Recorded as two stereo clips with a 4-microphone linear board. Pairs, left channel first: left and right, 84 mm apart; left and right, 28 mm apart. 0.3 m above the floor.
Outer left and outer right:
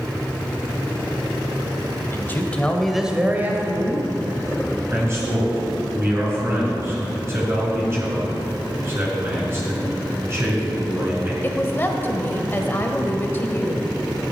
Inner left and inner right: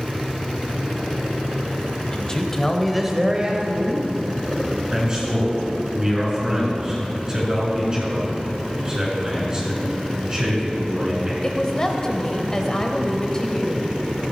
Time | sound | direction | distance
2.1 | a man speaking | 30° left (ahead or behind) | 1.2 m
4.9 | a man speaking | 30° right (ahead or behind) | 3.5 m
11.4 | a woman speaking | 25° left (ahead or behind) | 1.0 m